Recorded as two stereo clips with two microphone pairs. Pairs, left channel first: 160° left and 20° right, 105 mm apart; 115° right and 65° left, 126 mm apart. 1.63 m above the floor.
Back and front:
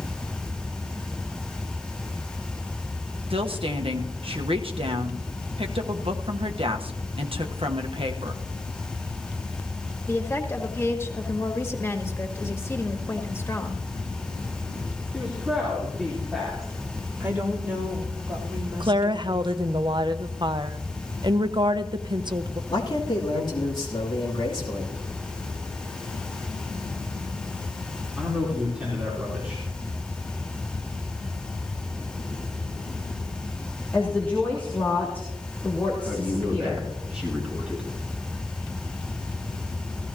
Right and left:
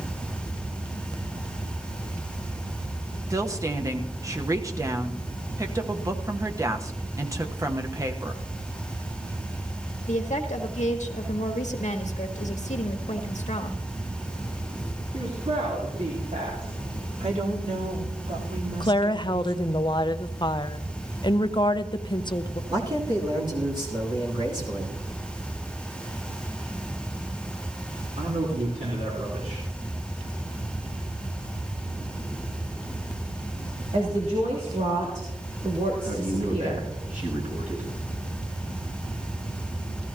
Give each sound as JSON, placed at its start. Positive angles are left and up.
{"t": 3.3, "sound": "a woman speaking", "azimuth_deg": 0, "distance_m": 1.1}
{"t": 10.1, "sound": "a woman speaking", "azimuth_deg": -135, "distance_m": 1.5}
{"t": 15.1, "sound": "a woman speaking", "azimuth_deg": 70, "distance_m": 3.5}
{"t": 17.2, "sound": "a woman speaking", "azimuth_deg": 50, "distance_m": 3.5}
{"t": 18.8, "sound": "a woman speaking", "azimuth_deg": -65, "distance_m": 0.6}
{"t": 22.7, "sound": "a man speaking", "azimuth_deg": 115, "distance_m": 3.0}
{"t": 28.2, "sound": "a man speaking", "azimuth_deg": 60, "distance_m": 3.5}
{"t": 33.9, "sound": "a woman speaking", "azimuth_deg": 85, "distance_m": 3.0}
{"t": 36.0, "sound": "a man speaking", "azimuth_deg": 60, "distance_m": 6.5}